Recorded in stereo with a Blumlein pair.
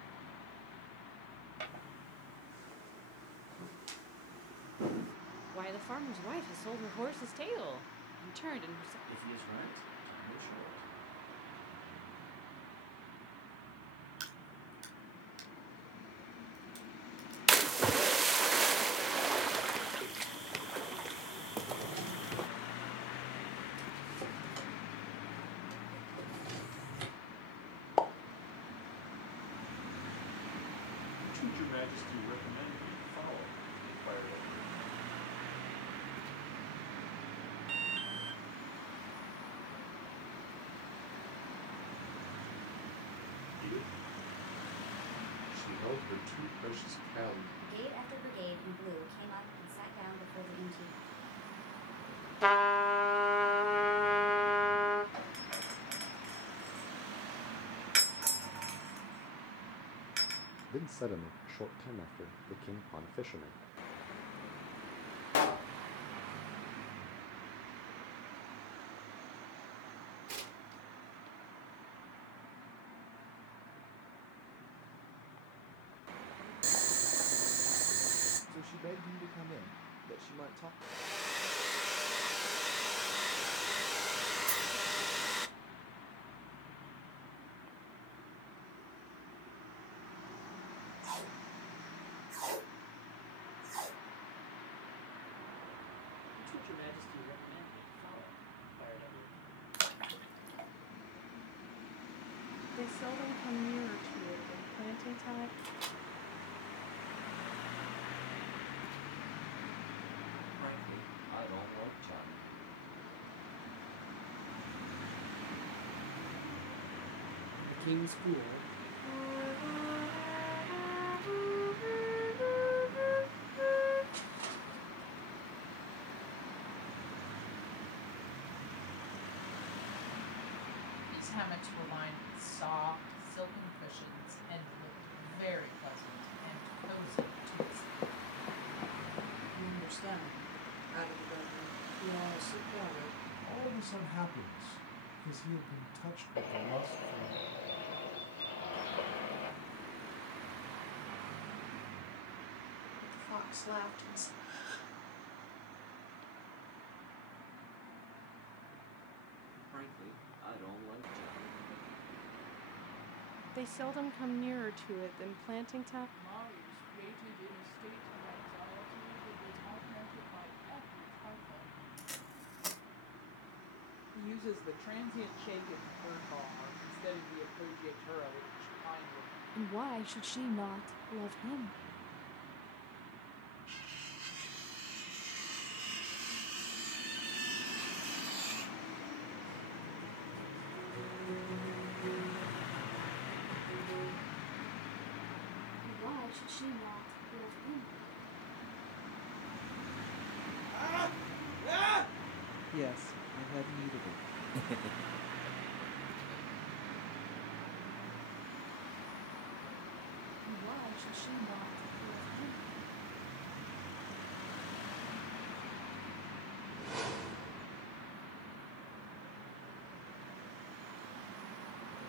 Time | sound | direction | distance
1.6 | footsteps | 55° right | 6 m
5.5 | a woman speaking | 15° right | 1.2 m
9.1 | a man speaking | 70° right | 3 m
14.2 | a crack | 35° right | 4.5 m
17.5 | a splash | 20° right | 0.8 m
21.6 | a drawer | 50° right | 3 m
28.0 | a pop | 15° left | 0.8 m
31.2 | a man speaking | 65° left | 2 m
37.7 | an alarm | 30° right | 1.5 m
43.6 | a man speaking | 60° right | 4.5 m
47.6 | a woman speaking | 55° right | 4 m
52.4 | a trumpet | straight ahead | 1.3 m
55.1 | a doorbell | 30° right | 3.5 m
60.7 | a man speaking | 15° left | 0.6 m
65.3 | a pop | 60° left | 1.5 m
70.3 | tearing paper | 50° right | 6 m
76.6 | boiling | 55° right | 1.0 m
78.5 | a man speaking | 25° right | 0.7 m
80.8 | a hair dryer | straight ahead | 0.8 m
84.5 | a dropped coin | 45° right | 4 m
91.0 | tape being pulled | 35° right | 4.5 m
96.4 | a man speaking | 65° right | 4.5 m
99.7 | a splash | 55° right | 1.2 m
102.8 | a woman speaking | 35° left | 1.7 m
105.6 | a microwave | 25° right | 3 m
110.6 | a man speaking | 70° left | 3 m
117.6 | a man speaking | 65° right | 0.9 m
119.0 | a flute | 15° left | 0.8 m
124.1 | crushing | 60° right | 0.8 m
131.1 | a woman speaking | 55° left | 2.5 m
136.8 | knocking | 35° left | 1.4 m
139.6 | a woman speaking | 45° right | 5.5 m
143.3 | a man speaking | 45° left | 2.5 m
146.3 | a bird | 65° left | 1.7 m
153.0 | a woman speaking | 60° left | 2 m
154.4 | a gasp | 30° right | 3.5 m
159.7 | a man speaking | 40° right | 3.5 m
163.6 | a woman speaking | 35° right | 0.5 m
166.2 | a woman speaking | 35° right | 2.5 m
172.0 | tape being pulled | 5° right | 2 m
174.2 | a woman speaking | 50° left | 0.9 m
179.6 | a woman speaking | 10° left | 0.8 m
183.7 | cutlery clinking | 55° right | 5 m
189.4 | a guitar | 55° right | 4 m
195.8 | a woman speaking | 40° right | 5 m
200.7 | a scream | 50° right | 5 m
202.7 | a woman speaking | 35° left | 0.5 m
204.6 | laughter | 20° right | 1.2 m
210.4 | a woman speaking | 55° right | 1.3 m
216.7 | a whoosh | 20° right | 3 m